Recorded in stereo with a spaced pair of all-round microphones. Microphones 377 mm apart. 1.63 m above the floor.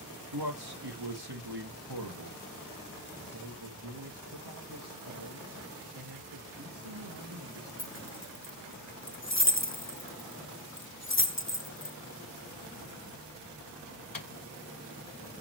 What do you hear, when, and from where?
0.3 s a man speaking: 75° right (ahead or behind), 2 m
3.2 s a man speaking: 75° right (ahead or behind), 1.9 m
7.8 s keys jangling: 30° left (ahead or behind), 1.0 m
14.1 s a microwave: 55° left (ahead or behind), 0.6 m